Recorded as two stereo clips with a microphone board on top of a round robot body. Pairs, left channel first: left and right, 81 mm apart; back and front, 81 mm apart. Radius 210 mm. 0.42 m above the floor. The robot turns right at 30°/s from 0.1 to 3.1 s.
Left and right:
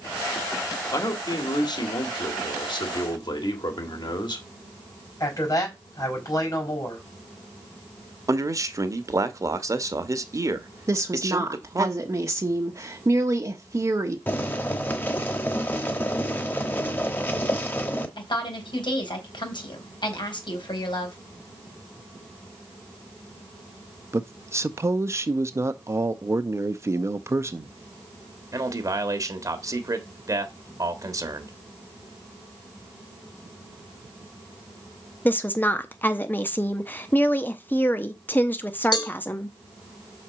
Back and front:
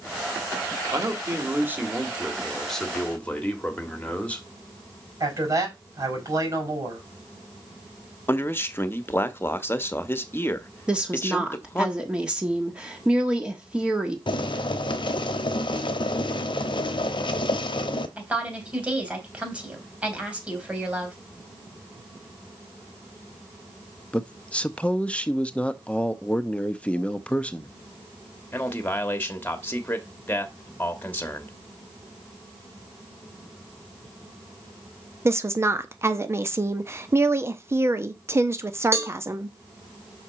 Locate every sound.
0.9 s a man speaking: 40° left, 2.5 m; by 4.5 s 110° left, 2.5 m
5.2 s a man speaking: 45° left, 5 m
8.3 s a man speaking: 125° right, 1.3 m
10.9 s a woman speaking: 70° right, 1.4 m
14.3 s boiling: 155° left, 0.8 m
18.2 s a woman speaking: 75° left, 3 m
24.1 s a man speaking: 115° right, 1.0 m
28.5 s a man speaking: 115° right, 1.5 m
35.2 s a woman speaking: 35° left, 1.1 m
38.9 s a cowbell: 60° left, 1.6 m